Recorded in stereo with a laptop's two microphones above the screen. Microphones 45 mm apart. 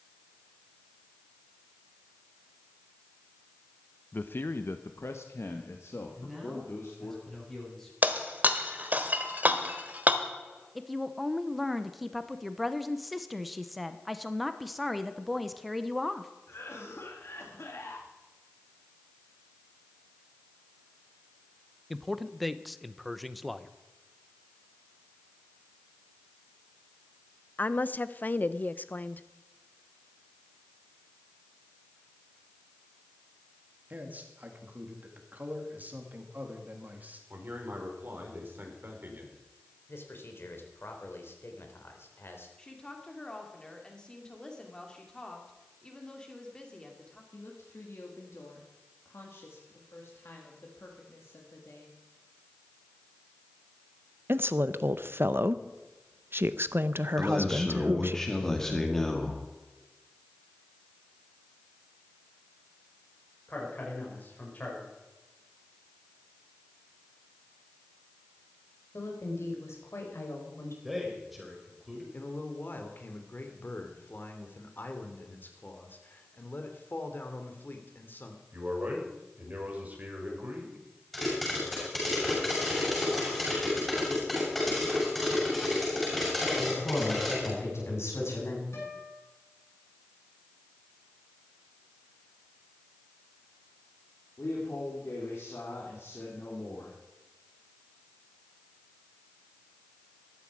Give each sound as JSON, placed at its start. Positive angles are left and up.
{"t": 4.1, "sound": "a man speaking", "side_deg": 40, "distance_m": 0.6}
{"t": 6.2, "sound": "a man speaking", "side_deg": 10, "distance_m": 9.5}
{"t": 8.0, "sound": "breaking glass", "side_deg": -40, "distance_m": 1.3}
{"t": 10.8, "sound": "a woman speaking", "side_deg": -5, "distance_m": 0.8}
{"t": 16.5, "sound": "a cough", "side_deg": 75, "distance_m": 1.9}
{"t": 21.9, "sound": "a man speaking", "side_deg": 0, "distance_m": 0.5}
{"t": 27.6, "sound": "a woman speaking", "side_deg": 40, "distance_m": 0.7}
{"t": 33.9, "sound": "a man speaking", "side_deg": -40, "distance_m": 2.0}
{"t": 37.3, "sound": "a man speaking", "side_deg": -50, "distance_m": 4.5}
{"t": 39.9, "sound": "a man speaking", "side_deg": 65, "distance_m": 3.5}
{"t": 42.6, "sound": "a woman speaking", "side_deg": 15, "distance_m": 2.5}
{"t": 47.3, "sound": "a woman speaking", "side_deg": 65, "distance_m": 2.5}
{"t": 54.3, "sound": "a woman speaking", "side_deg": -60, "distance_m": 0.6}
{"t": 57.2, "sound": "a man speaking", "side_deg": 10, "distance_m": 2.0}
{"t": 63.5, "sound": "a man speaking", "side_deg": 40, "distance_m": 6.0}
{"t": 68.9, "sound": "a woman speaking", "side_deg": 85, "distance_m": 4.5}
{"t": 70.8, "sound": "a man speaking", "side_deg": -5, "distance_m": 4.0}
{"t": 72.1, "sound": "a man speaking", "side_deg": 50, "distance_m": 3.0}
{"t": 78.5, "sound": "a man speaking", "side_deg": -35, "distance_m": 6.0}
{"t": 81.1, "sound": "a pop", "side_deg": 0, "distance_m": 7.0}
{"t": 86.5, "sound": "a woman speaking", "side_deg": 85, "distance_m": 7.0}
{"t": 88.7, "sound": "a guitar", "side_deg": 80, "distance_m": 6.5}
{"t": 94.4, "sound": "a man speaking", "side_deg": 80, "distance_m": 3.5}